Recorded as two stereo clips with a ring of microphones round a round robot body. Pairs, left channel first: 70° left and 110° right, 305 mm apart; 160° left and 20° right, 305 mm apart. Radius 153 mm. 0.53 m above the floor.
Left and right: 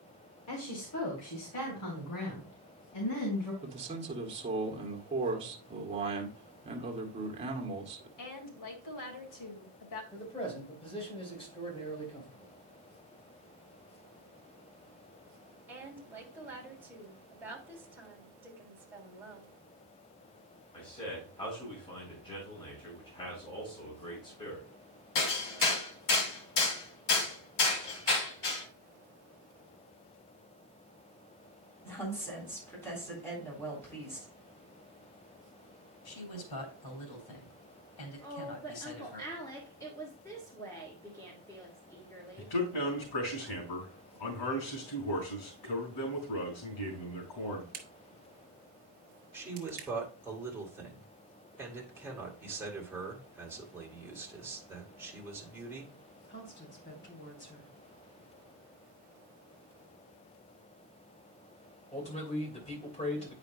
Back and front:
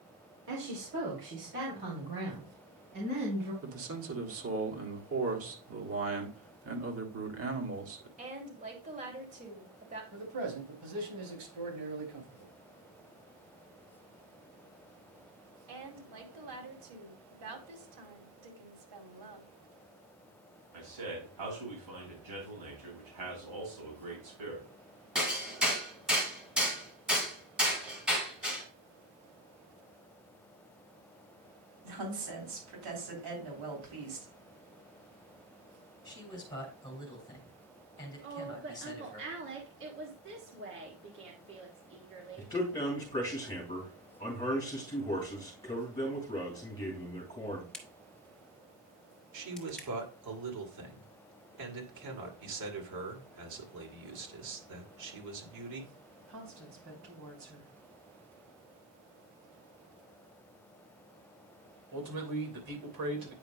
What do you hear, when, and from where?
0.5 s a woman speaking: 30° left, 2 m; by 3.5 s 35° left, 4 m
3.6 s a man speaking: 50° right, 1.7 m
8.2 s a woman speaking: 45° left, 2.5 m
10.1 s a man speaking: 5° right, 4 m
15.7 s a woman speaking: 30° right, 2.5 m
20.7 s a man speaking: 5° right, 3.5 m
25.1 s hammering: 65° left, 2.5 m
31.8 s a woman speaking: 15° right, 3.5 m
36.0 s a man speaking: 80° left, 3 m
38.2 s a woman speaking: 5° right, 1.4 m
42.4 s a man speaking: 80° left, 3.5 m
47.7 s a crack: 115° right, 1.2 m
49.3 s a man speaking: 30° right, 2 m
56.3 s a woman speaking: 15° left, 3.5 m
61.9 s a man speaking: straight ahead, 3 m